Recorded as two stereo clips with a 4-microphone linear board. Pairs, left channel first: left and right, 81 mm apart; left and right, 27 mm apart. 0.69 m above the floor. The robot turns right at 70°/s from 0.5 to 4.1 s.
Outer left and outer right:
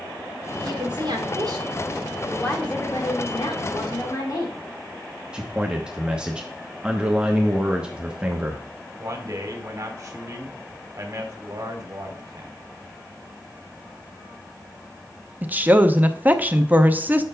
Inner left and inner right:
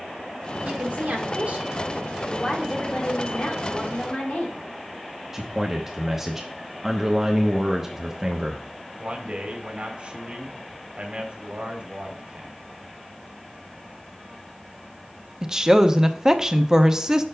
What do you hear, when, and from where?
0.6 s a woman speaking: 120° right, 2 m; by 4.6 s 125° left, 2 m
5.3 s a man speaking: 10° right (ahead or behind), 1.0 m
9.0 s a man speaking: 40° right (ahead or behind), 1.7 m
15.4 s a woman speaking: 20° right (ahead or behind), 0.6 m